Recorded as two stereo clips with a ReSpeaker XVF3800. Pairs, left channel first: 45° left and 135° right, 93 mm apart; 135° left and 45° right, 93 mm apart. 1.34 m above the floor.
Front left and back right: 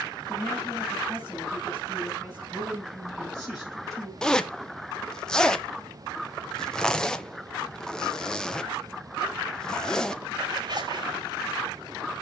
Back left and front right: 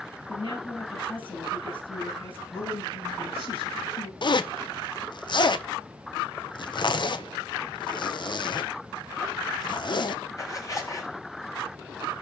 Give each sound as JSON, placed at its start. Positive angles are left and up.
{"t": 0.3, "sound": "a woman speaking", "azimuth_deg": 115, "distance_m": 9.0}
{"t": 2.5, "sound": "a man speaking", "azimuth_deg": 135, "distance_m": 8.0}
{"t": 4.2, "sound": "a zipper", "azimuth_deg": 125, "distance_m": 0.7}
{"t": 10.4, "sound": "a zipper", "azimuth_deg": -175, "distance_m": 3.5}